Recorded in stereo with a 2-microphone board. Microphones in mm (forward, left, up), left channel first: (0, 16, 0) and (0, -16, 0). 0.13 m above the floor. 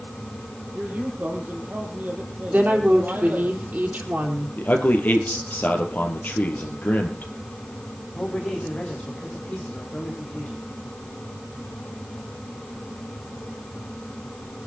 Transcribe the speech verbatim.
Then I wrote beneath each one. The ugly apes sat upon the trees and grinned. Whole brigades and regiments were cut to pieces or thrown in confusion.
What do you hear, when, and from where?
0.7 s a man speaking: 65° right (ahead or behind), 4.5 m
2.5 s a woman speaking: 65° right (ahead or behind), 3 m
4.6 s a man speaking: 65° left (ahead or behind), 3 m
8.1 s a man speaking: 35° left (ahead or behind), 5 m